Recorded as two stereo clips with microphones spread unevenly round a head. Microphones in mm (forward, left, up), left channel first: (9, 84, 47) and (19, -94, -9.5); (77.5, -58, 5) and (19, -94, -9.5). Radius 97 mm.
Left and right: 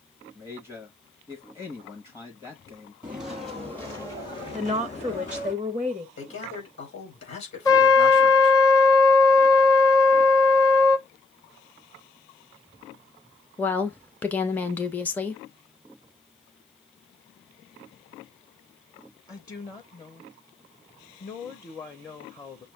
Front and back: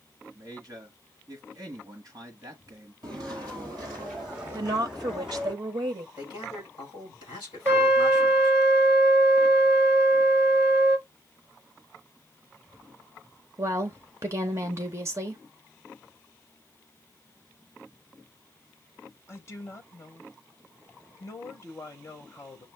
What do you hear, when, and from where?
0.3 s a man speaking: 170° left, 1.1 m
3.0 s footsteps: straight behind, 1.4 m; by 5.5 s 110° left, 1.9 m
4.5 s a woman speaking: 165° right, 0.6 m
6.2 s a man speaking: 75° left, 4.5 m
7.7 s a trumpet: straight behind, 0.9 m
13.6 s a woman speaking: 175° right, 0.6 m
19.3 s a woman speaking: 10° left, 0.8 m